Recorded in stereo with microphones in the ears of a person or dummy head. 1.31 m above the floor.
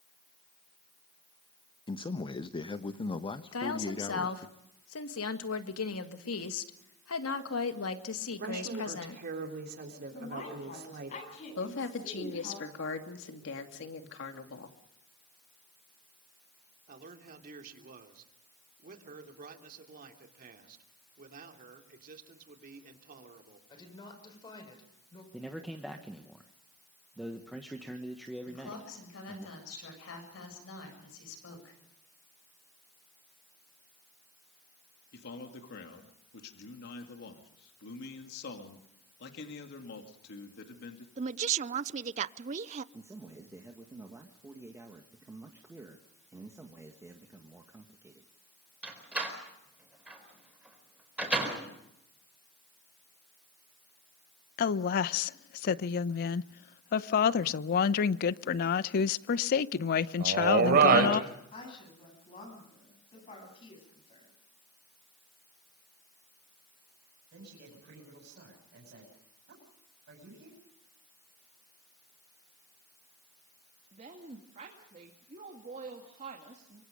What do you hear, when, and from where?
1.9 s a man speaking: 30° left (ahead or behind), 1.1 m
3.5 s a woman speaking: 80° left, 1.9 m
8.4 s a woman speaking: 50° right (ahead or behind), 4 m
10.1 s a woman speaking: 40° left (ahead or behind), 9.5 m
11.6 s a woman speaking: 65° left (ahead or behind), 2.5 m
16.9 s a man speaking: 55° right (ahead or behind), 3 m
23.7 s a woman speaking: 20° left (ahead or behind), 6 m
25.3 s a man speaking: 5° left (ahead or behind), 1.3 m
28.5 s a woman speaking: 85° left, 8 m
35.1 s a man speaking: 60° left (ahead or behind), 2.5 m
41.2 s a woman speaking: 40° right (ahead or behind), 0.7 m
42.9 s a man speaking: 10° right (ahead or behind), 1.7 m
48.8 s a door slam: 15° right (ahead or behind), 4.5 m
54.6 s a woman speaking: 50° left (ahead or behind), 0.8 m
60.2 s a man speaking: 60° right (ahead or behind), 5.5 m
61.5 s a woman speaking: 25° left (ahead or behind), 9.5 m
67.3 s a man speaking: 55° right (ahead or behind), 6 m
73.9 s a woman speaking: 40° right (ahead or behind), 2.5 m